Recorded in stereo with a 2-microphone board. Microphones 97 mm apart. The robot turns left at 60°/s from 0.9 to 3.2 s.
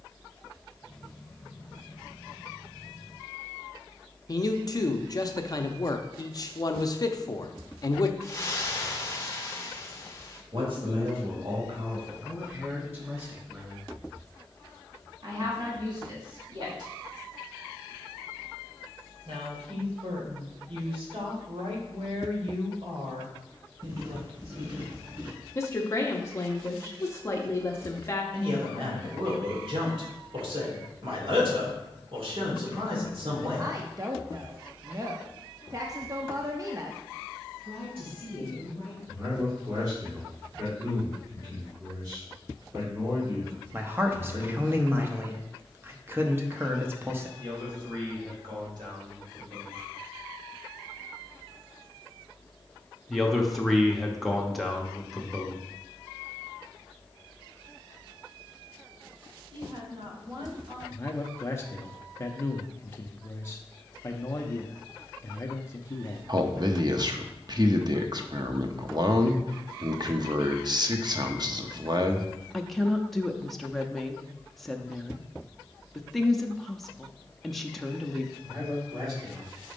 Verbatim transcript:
He knew, too, just the kind of work each one was fit for, and would... Once the males were all-powerful, I repaired it to my standard. I have not used this, yet. Now, Keith Burton, you stop right where you are, interrupted Susan. Mister Graham's language was slightly less emphatic. Any other man in the world would have jumped, or said, "My letter," or shown surprise in some way. I don't know. No. Taxes don't bother me much. Glad to see it in writing. I love plastic. That room became grass. I had no idea. My heart was pounding mightily. I couldn't curb its pulsing. The other three had gone down with the moon. The other three had gone down with the boat. You have not one arm. I left Glassdale that noon into the grass. I had no idea, and I don't think he had. Helvetius repeated the experiment alone and converted six ounces of lead. I cannot do it, Mister Redmayne, said Mary. The thing is impossible, and she turned to leave. I left Glassdale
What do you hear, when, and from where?
4.3 s a man speaking: 40° left (ahead or behind), 0.6 m
8.2 s a splash: 30° left (ahead or behind), 1.0 m
10.5 s a man speaking: 65° right (ahead or behind), 2.5 m
12.2 s a man speaking: 25° right (ahead or behind), 3 m
15.2 s a woman speaking: 50° right (ahead or behind), 1.8 m
19.2 s a woman speaking: 75° right (ahead or behind), 2.5 m
23.8 s writing: 40° right (ahead or behind), 3.5 m
25.6 s a woman speaking: 30° left (ahead or behind), 0.7 m
28.3 s a man speaking: 65° right (ahead or behind), 2.5 m
33.6 s a woman speaking: 35° right (ahead or behind), 0.6 m
37.6 s a woman speaking: 70° right (ahead or behind), 3 m
39.1 s a man speaking: 40° right (ahead or behind), 2.5 m
43.7 s a man speaking: 25° right (ahead or behind), 0.7 m
47.4 s a man speaking: 50° right (ahead or behind), 3 m
53.1 s a man speaking: centre (ahead or behind), 1.0 m
59.5 s a woman speaking: 60° right (ahead or behind), 1.8 m
60.9 s a man speaking: 25° left (ahead or behind), 0.6 m
66.3 s a man speaking: 45° right (ahead or behind), 0.7 m
72.5 s a woman speaking: centre (ahead or behind), 0.6 m
78.4 s a man speaking: 40° right (ahead or behind), 2.5 m